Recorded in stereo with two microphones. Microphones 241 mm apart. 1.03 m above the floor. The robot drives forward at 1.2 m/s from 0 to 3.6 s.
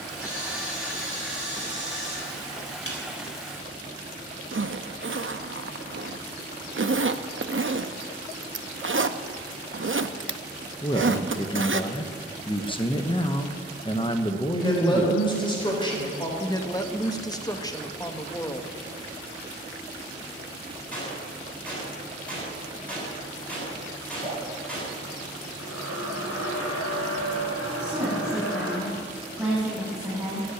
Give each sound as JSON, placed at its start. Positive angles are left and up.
{"t": 0.2, "sound": "a camera shutter", "side_deg": 65, "distance_m": 5.0}
{"t": 2.9, "sound": "a snare drum", "side_deg": 70, "distance_m": 3.0}
{"t": 4.5, "sound": "a zipper", "side_deg": -55, "distance_m": 0.6}
{"t": 10.8, "sound": "a man speaking", "side_deg": 20, "distance_m": 1.1}
{"t": 14.5, "sound": "a woman speaking", "side_deg": 20, "distance_m": 4.0}
{"t": 16.4, "sound": "a woman speaking", "side_deg": 15, "distance_m": 1.2}
{"t": 20.9, "sound": "a gunshot", "side_deg": 5, "distance_m": 8.0}
{"t": 24.2, "sound": "dripping", "side_deg": 10, "distance_m": 6.5}
{"t": 25.6, "sound": "a squeak", "side_deg": 85, "distance_m": 3.0}
{"t": 27.8, "sound": "a woman speaking", "side_deg": -5, "distance_m": 7.0}